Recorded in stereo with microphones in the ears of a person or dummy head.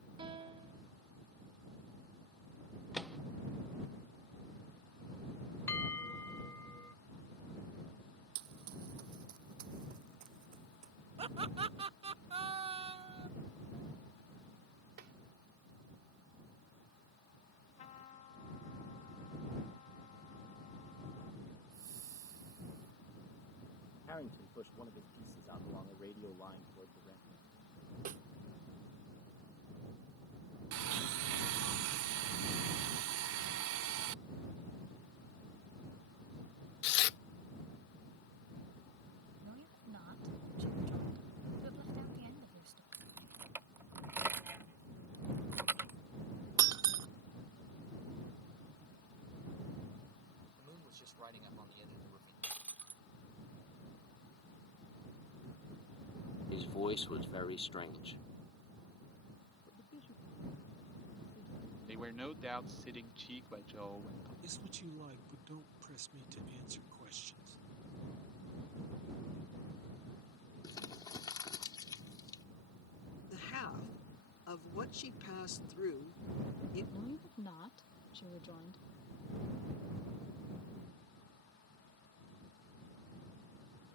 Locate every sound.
0.2 s a piano: 30° right (ahead or behind)
2.9 s a microwave: 5° left (ahead or behind)
5.7 s a bell: 10° left (ahead or behind)
8.3 s running footsteps: 65° right (ahead or behind); by 10.9 s 45° right (ahead or behind)
11.2 s laughter: 30° right (ahead or behind)
15.0 s tapping: 55° right (ahead or behind)
17.8 s a trumpet: 45° left (ahead or behind)
21.7 s a whoosh: 25° right (ahead or behind)
24.1 s a man speaking: 15° left (ahead or behind)
28.1 s a snare drum: 45° right (ahead or behind)
30.7 s a blender: 85° right
36.8 s tearing paper: 60° left (ahead or behind)
39.4 s a woman speaking: 85° right
42.9 s keys jangling: 10° right (ahead or behind)
46.6 s breaking glass: 25° right (ahead or behind)
50.6 s a man speaking: 25° right (ahead or behind)
52.4 s breaking glass: 10° left (ahead or behind)
56.5 s a man speaking: 35° left (ahead or behind)
59.7 s a woman speaking: 40° left (ahead or behind)
61.9 s a man speaking: 5° right (ahead or behind)
64.4 s a man speaking: 25° right (ahead or behind)
70.6 s crumpling: 20° left (ahead or behind)
73.3 s a woman speaking: 80° left
76.9 s a woman speaking: 20° left (ahead or behind)